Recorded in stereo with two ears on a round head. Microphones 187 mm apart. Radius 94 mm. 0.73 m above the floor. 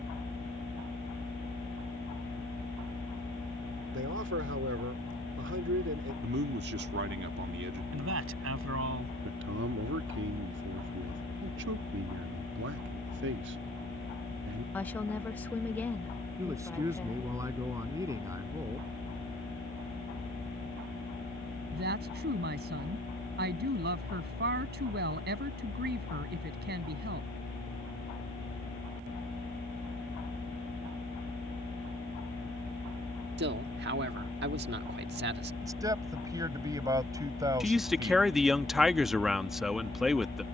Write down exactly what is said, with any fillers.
They offer, however, a hundred and eight. The moon was just riding up on the edge of the. And that, after all. But Tom overcame and forthwith. You choked me nearly black in the face. And I shall never swim again. You'll excuse me while I go on eating, I hope. That's true, my son. I do love her far too well ever to grieve her if it can be helped. Still, however, I was not quite satisfied. Its depth appeared to be about two thousand. She used to carry the young tigers around so and play with them.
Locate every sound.
3.9 s a man speaking: 60° right (ahead or behind)
6.2 s a man speaking: 55° right (ahead or behind)
7.9 s a man speaking: 65° right (ahead or behind)
9.2 s a man speaking: 60° right (ahead or behind)
14.7 s a woman speaking: 10° left (ahead or behind)
16.4 s a man speaking: 15° right (ahead or behind)
21.7 s a woman speaking: 50° right (ahead or behind)
33.4 s a man speaking: 50° right (ahead or behind)
35.6 s a man speaking: 15° right (ahead or behind)
37.6 s a man speaking: centre (ahead or behind)